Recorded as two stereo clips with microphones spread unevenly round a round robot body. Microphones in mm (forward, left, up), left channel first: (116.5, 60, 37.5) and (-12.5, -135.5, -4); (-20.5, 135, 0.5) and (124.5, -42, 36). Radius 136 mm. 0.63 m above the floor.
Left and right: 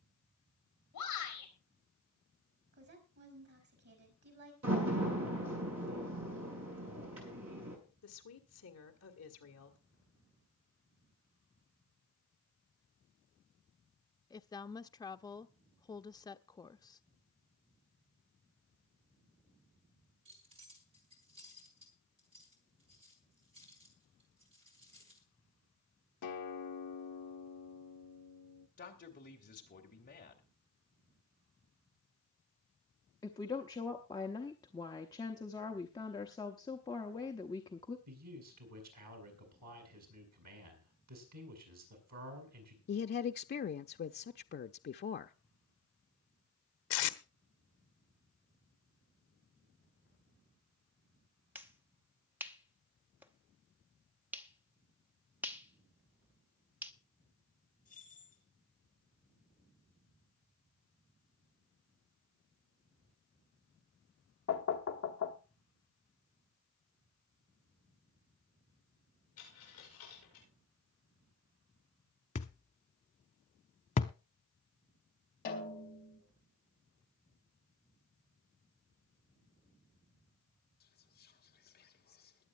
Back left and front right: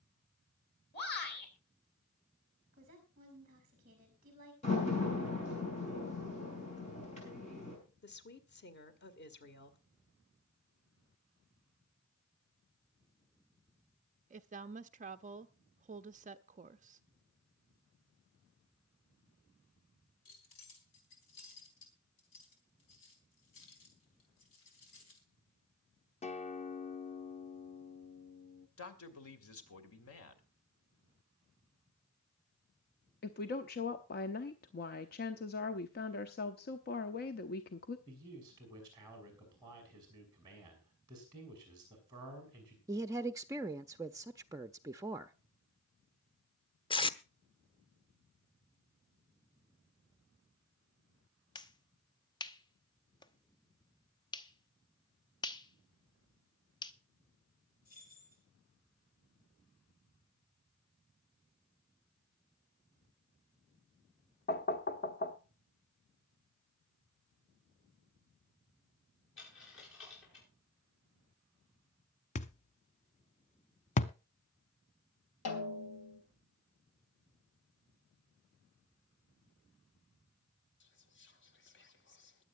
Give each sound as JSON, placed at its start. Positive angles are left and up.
{"t": 0.9, "sound": "a shout", "azimuth_deg": 85, "distance_m": 6.5}
{"t": 2.7, "sound": "a woman speaking", "azimuth_deg": -115, "distance_m": 4.5}
{"t": 4.6, "sound": "a door slam", "azimuth_deg": -165, "distance_m": 5.0}
{"t": 8.0, "sound": "a woman speaking", "azimuth_deg": 95, "distance_m": 2.0}
{"t": 14.3, "sound": "a woman speaking", "azimuth_deg": -25, "distance_m": 0.6}
{"t": 20.2, "sound": "keys jangling", "azimuth_deg": 165, "distance_m": 4.0}
{"t": 26.2, "sound": "a guitar", "azimuth_deg": 75, "distance_m": 1.0}
{"t": 28.8, "sound": "a man speaking", "azimuth_deg": 120, "distance_m": 2.5}
{"t": 33.2, "sound": "a woman speaking", "azimuth_deg": 135, "distance_m": 0.9}
{"t": 38.1, "sound": "a man speaking", "azimuth_deg": -125, "distance_m": 6.0}
{"t": 42.9, "sound": "a woman speaking", "azimuth_deg": 30, "distance_m": 0.6}
{"t": 46.9, "sound": "tape being pulled", "azimuth_deg": 65, "distance_m": 1.0}
{"t": 51.5, "sound": "a finger snap", "azimuth_deg": 175, "distance_m": 0.8}
{"t": 57.9, "sound": "keys jangling", "azimuth_deg": 140, "distance_m": 7.5}
{"t": 64.5, "sound": "knocking", "azimuth_deg": 95, "distance_m": 1.3}
{"t": 69.4, "sound": "a dropped coin", "azimuth_deg": 100, "distance_m": 7.0}
{"t": 72.3, "sound": "a thud", "azimuth_deg": 75, "distance_m": 0.6}
{"t": 75.5, "sound": "a snare drum", "azimuth_deg": 120, "distance_m": 3.0}
{"t": 80.8, "sound": "whispering", "azimuth_deg": 115, "distance_m": 1.8}